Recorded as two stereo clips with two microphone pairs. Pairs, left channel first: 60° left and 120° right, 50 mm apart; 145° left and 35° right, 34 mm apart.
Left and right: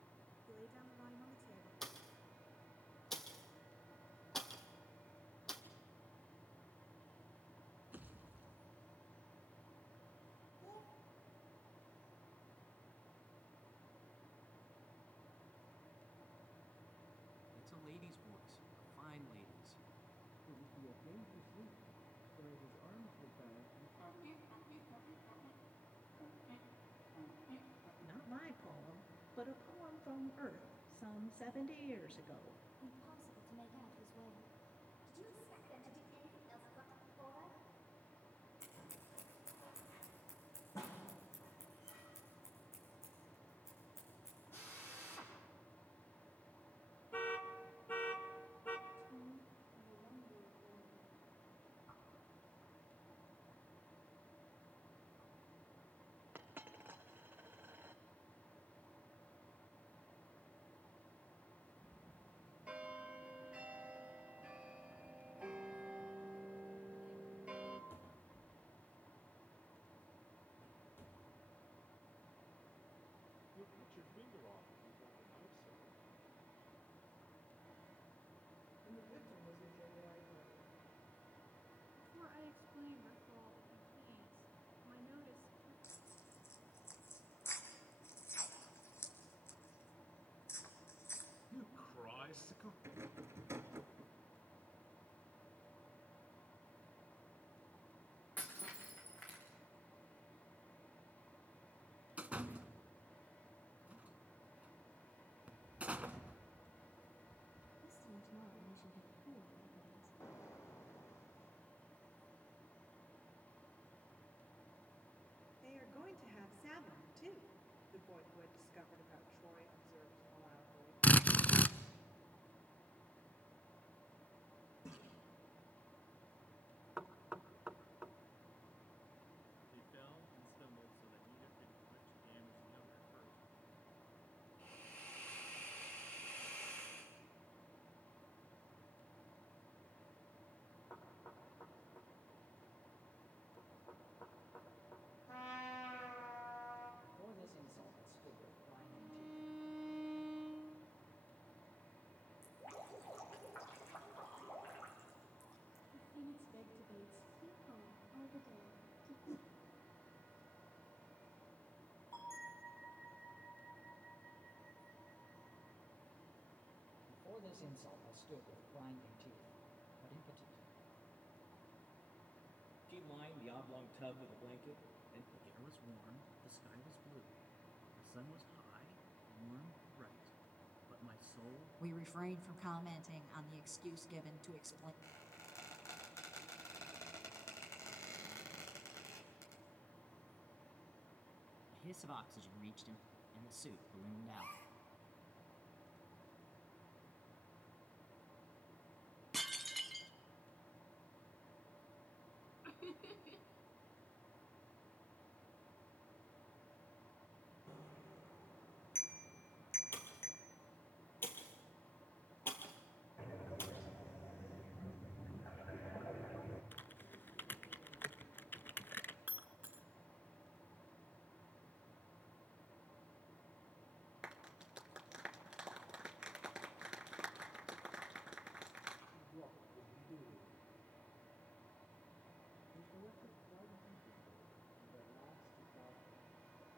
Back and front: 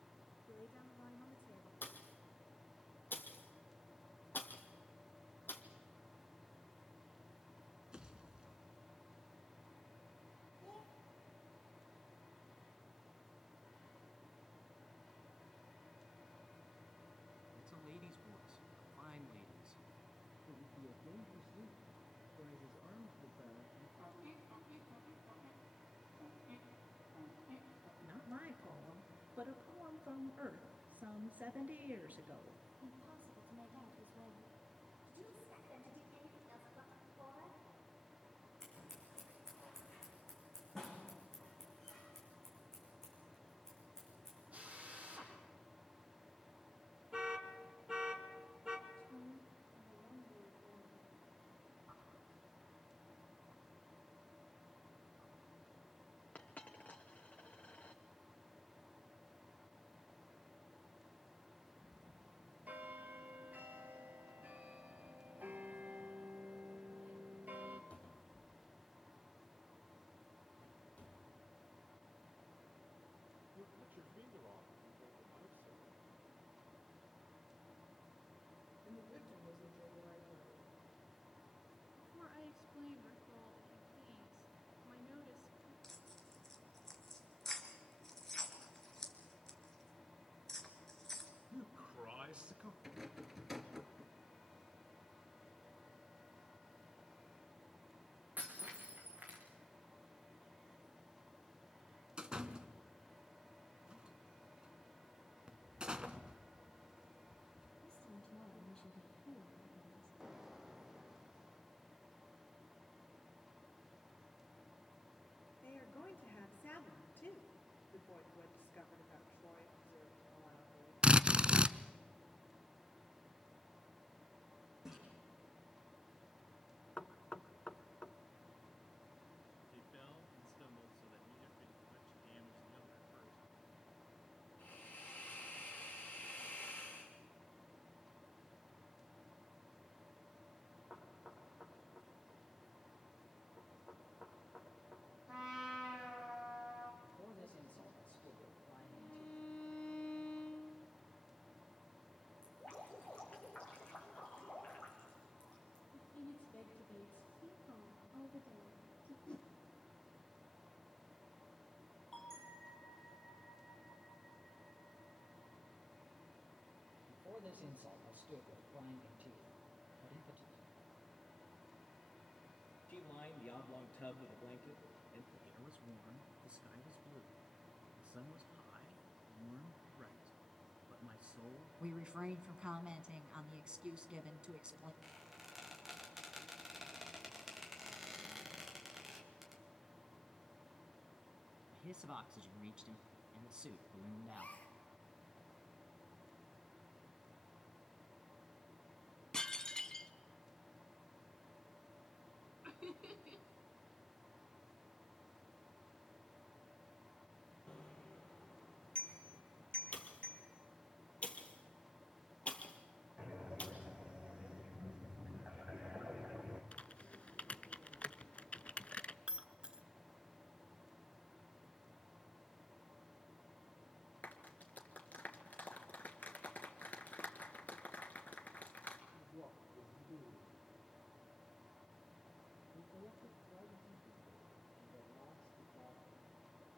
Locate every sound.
0.5 s a woman speaking: 140° left, 2.5 m
1.8 s a pop: 140° left, 1.8 m
7.9 s a pop: 90° right, 1.4 m
10.6 s a child speaking: 75° left, 2.5 m
17.6 s a man speaking: 40° right, 1.2 m
20.5 s a woman speaking: 45° left, 2 m
24.0 s a squeak: 20° left, 7 m
28.0 s a woman speaking: 5° right, 2.5 m
32.8 s a woman speaking: straight ahead, 6 m
35.1 s a woman speaking: 5° left, 6 m
38.6 s scissors: 70° left, 7 m
44.5 s a drill: 15° left, 6.5 m
47.1 s an alarm: 30° left, 2.5 m
48.9 s a woman speaking: 90° left, 7 m
51.9 s a whoosh: 25° left, 7 m
56.4 s a dropped coin: 170° right, 1.7 m
61.8 s a bell: 55° right, 1.8 m
67.9 s a cupboard door: 100° left, 3 m
73.5 s a man speaking: 10° right, 3.5 m
78.8 s a woman speaking: 50° left, 7 m
82.0 s a woman speaking: 105° right, 1.9 m
85.8 s tearing paper: 70° left, 2.5 m
91.5 s a man speaking: straight ahead, 1.8 m
92.8 s a rattle: 120° right, 1.7 m
98.4 s breaking glass: 5° left, 5.5 m
102.2 s a door slam: 80° right, 1.4 m
107.8 s a woman speaking: 80° left, 5 m
110.2 s an explosion: 45° left, 2.5 m
115.6 s a woman speaking: 140° left, 3.5 m
121.0 s a drill: 15° left, 0.6 m
124.8 s a splash: 45° left, 7.5 m
127.0 s knocking: 175° left, 1.1 m
129.7 s a man speaking: 75° left, 1.8 m
134.6 s a hiss: 105° left, 7 m
140.9 s knocking: 40° left, 7 m
145.3 s a trumpet: 40° left, 6 m
147.0 s a man speaking: 95° left, 8 m
148.8 s a violin: 175° left, 1.3 m
152.4 s dripping: 90° left, 6 m
155.9 s a woman speaking: 105° left, 7 m
157.4 s a woman speaking: 20° right, 2.5 m
159.3 s a whoosh: 85° left, 3 m
162.1 s a bell: 70° left, 4.5 m
167.1 s a man speaking: 10° left, 4.5 m
172.9 s a man speaking: 105° left, 3.5 m
175.3 s a man speaking: 70° right, 1.4 m
181.8 s a woman speaking: 35° right, 1.1 m
185.0 s a squeak: 50° left, 4.5 m
191.7 s a man speaking: 40° right, 1.1 m
194.3 s a gasp: 110° left, 2 m
199.3 s dishes clattering: 150° left, 0.7 m
202.6 s laughter: 20° left, 2 m
207.7 s a bicycle bell: 90° left, 3 m
209.9 s a pop: 100° left, 2.5 m
213.2 s breathing: 25° left, 3 m
216.7 s typing on a keyboard: 105° left, 0.6 m
219.3 s breaking glass: 85° right, 0.9 m
224.2 s a clap: 165° left, 2 m
229.1 s a man speaking: 5° left, 5.5 m
232.7 s a man speaking: 75° left, 3 m